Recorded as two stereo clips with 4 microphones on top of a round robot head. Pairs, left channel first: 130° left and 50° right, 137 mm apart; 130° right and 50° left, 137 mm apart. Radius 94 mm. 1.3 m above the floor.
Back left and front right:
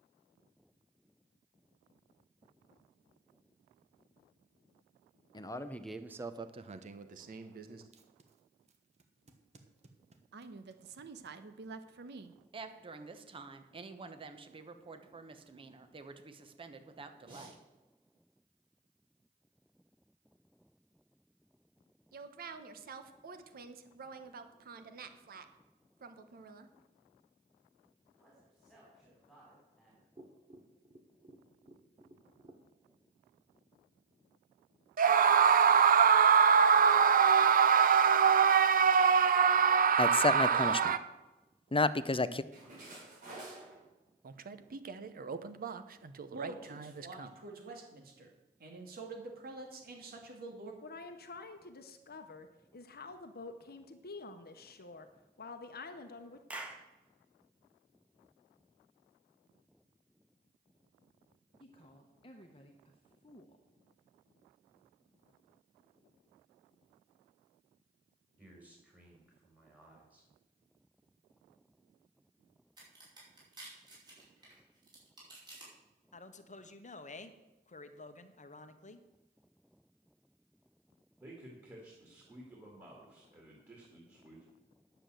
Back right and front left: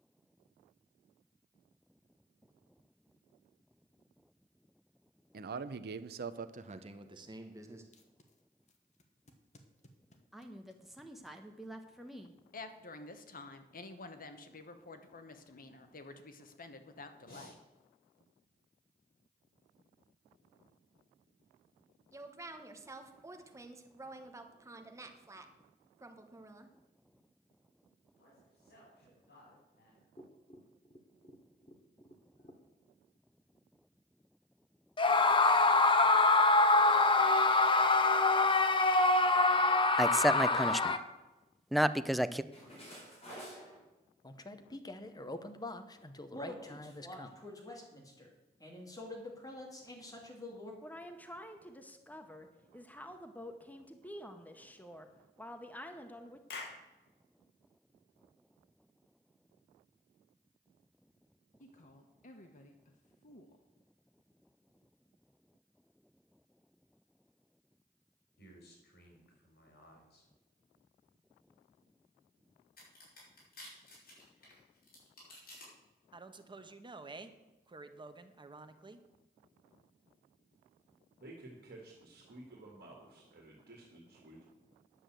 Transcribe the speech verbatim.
In autumn, he gave himself up to hunting with the same business. I knew that the sunny side would be left for me. If, during this time, any one of them should be reported for a misdemeanor, they were to be suspended without delay. You'll drown yourself or the twins rowing about the pond in that flat, grumbled Marilla. I accept my punishment. Not because I killed... Don't try to peek at it or open the box until the right time has come. Towards Westminster, and insulted the prelates and such of the Lord. What I am trying to discover is how the boat came to be on this shore, while the island on which... He called everybody a fool. Tears streamed from my eyes. I don't suppose you know, eh? Queried Logan, ironically. They can catch the squeak of a mouse at a distance with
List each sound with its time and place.
5.3 s a man speaking: 70° left, 0.8 m; by 7.8 s 25° right, 1.3 m
7.9 s tape being pulled: 90° right, 1.3 m
10.3 s a woman speaking: 40° right, 0.9 m
12.5 s a woman speaking: 105° right, 1.1 m
17.3 s breathing: 105° right, 6 m
22.1 s a woman speaking: 25° right, 1.1 m
28.2 s a man speaking: 135° right, 3.5 m
30.2 s tapping: 85° right, 1.1 m
35.0 s a scream: 75° right, 0.8 m
40.0 s a man speaking: 140° left, 0.5 m
42.5 s a splash: 80° right, 5 m
44.2 s a man speaking: 70° right, 0.9 m
46.3 s a man speaking: 65° right, 2.5 m
50.8 s a woman speaking: 145° left, 0.7 m
56.5 s a clap: 130° right, 1.3 m
61.6 s a woman speaking: 170° right, 0.8 m
68.4 s a man speaking: 130° right, 4.5 m
72.8 s a crack: 110° right, 5 m
76.1 s a man speaking: 105° left, 1.0 m
81.2 s a man speaking: 25° left, 2.0 m